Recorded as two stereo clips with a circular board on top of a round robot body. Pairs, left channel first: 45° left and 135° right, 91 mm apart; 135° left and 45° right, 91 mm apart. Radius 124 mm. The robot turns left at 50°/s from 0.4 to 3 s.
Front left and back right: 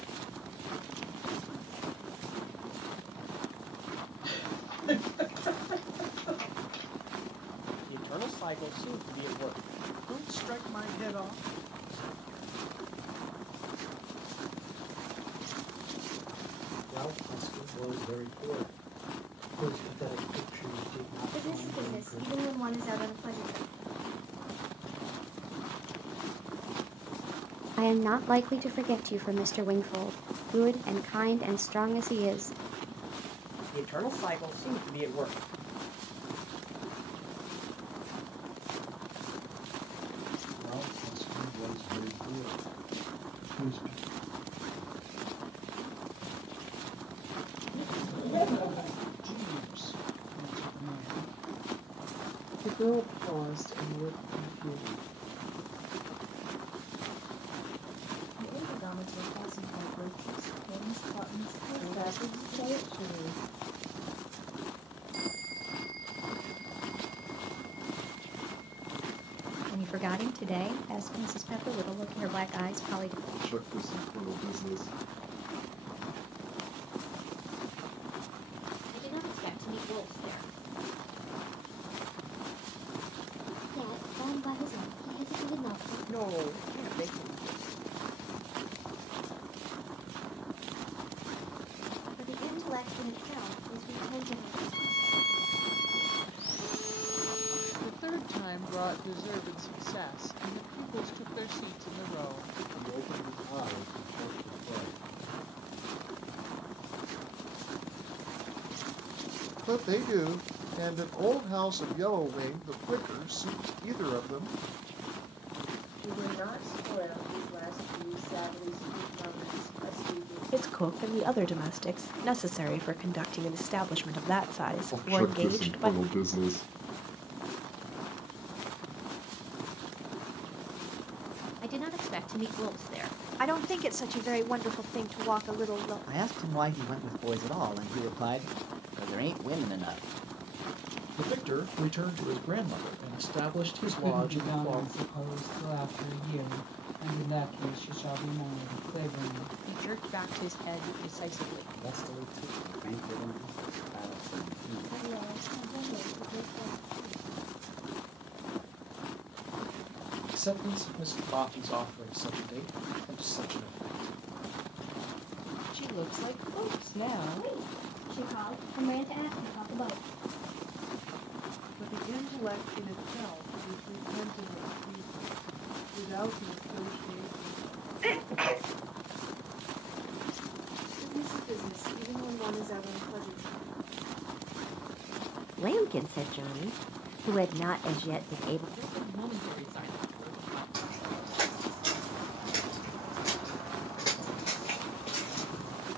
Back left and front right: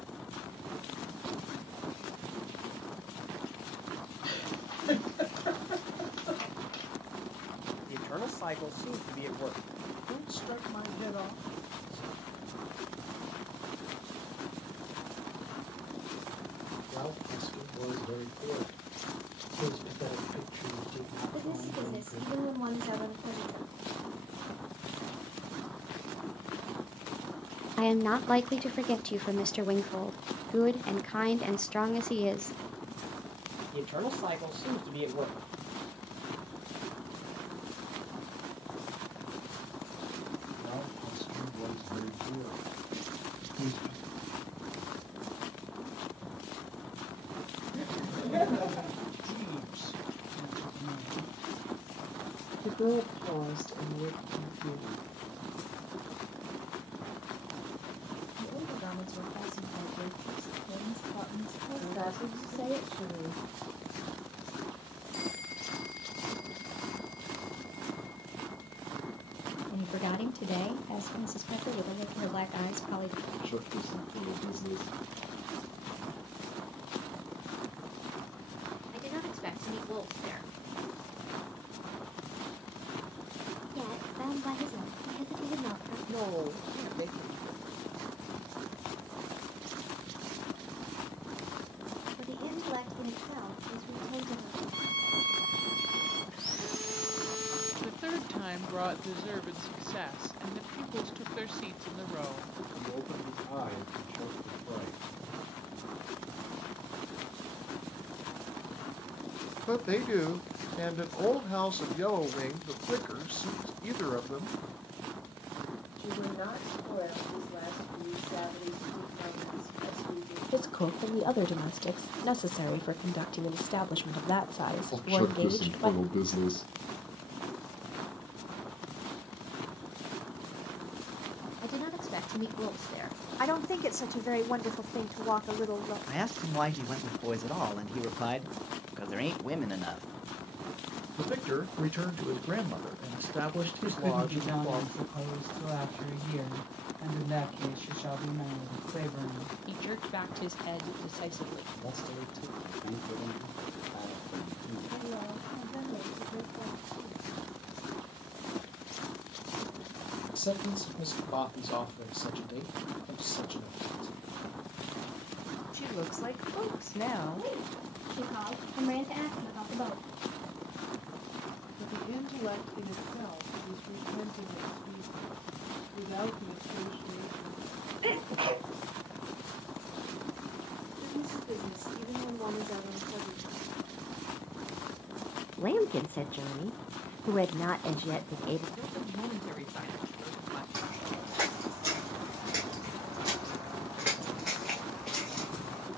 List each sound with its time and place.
4.2 s a giggle: 90° left, 2 m
7.9 s a man speaking: 75° left, 0.6 m
10.1 s a man speaking: 130° left, 0.9 m
16.9 s a man speaking: 105° left, 2 m
21.3 s a woman speaking: 65° right, 1.1 m
27.8 s a woman speaking: 155° right, 0.6 m
33.7 s a man speaking: 20° right, 0.9 m
40.6 s a man speaking: 155° right, 2.5 m
42.9 s a snare drum: 5° left, 1.5 m
47.7 s laughter: 45° left, 1.0 m
49.2 s a woman speaking: 175° right, 3 m
52.6 s a woman speaking: 100° left, 1.6 m
58.4 s a woman speaking: 90° left, 1.0 m
61.7 s a woman speaking: 45° left, 0.6 m
65.1 s a bell: 175° right, 2.5 m
69.7 s a woman speaking: 145° left, 0.7 m
73.2 s a man speaking: 140° left, 1.2 m
78.9 s a woman speaking: 35° left, 1.6 m
83.8 s a woman speaking: 30° left, 1.0 m
86.1 s a woman speaking: 10° right, 0.8 m
92.2 s a woman speaking: 5° right, 1.2 m
94.7 s a violin: 5° left, 1.5 m
96.3 s sawing: 50° left, 1.2 m
97.8 s a woman speaking: 30° left, 0.5 m
102.8 s a man speaking: 70° left, 1.3 m
109.7 s a man speaking: 155° right, 0.8 m
116.0 s a woman speaking: 100° left, 1.9 m
120.5 s a woman speaking: 125° left, 0.6 m
124.9 s a man speaking: 110° left, 0.9 m
131.6 s a woman speaking: 120° left, 0.8 m
133.4 s a woman speaking: 130° left, 0.6 m
136.1 s a man speaking: 140° right, 0.6 m
141.2 s a man speaking: 115° right, 0.7 m
143.8 s a woman speaking: 30° left, 1.6 m
149.7 s a woman speaking: 95° left, 0.5 m
151.8 s a man speaking: 105° left, 1.2 m
154.8 s a woman speaking: 80° left, 0.9 m
160.2 s a man speaking: 150° left, 1.4 m
165.7 s a woman speaking: 70° left, 0.7 m
167.3 s a woman speaking: 20° left, 1.4 m
171.8 s a woman speaking: 115° left, 1.3 m
178.0 s a sneeze: 55° right, 0.7 m
181.0 s a woman speaking: 85° right, 1.6 m
185.6 s a woman speaking: 95° left, 0.5 m
188.8 s a man speaking: 145° right, 1.2 m
190.7 s footsteps: 105° right, 2.5 m; by 195.9 s 60° left, 1.9 m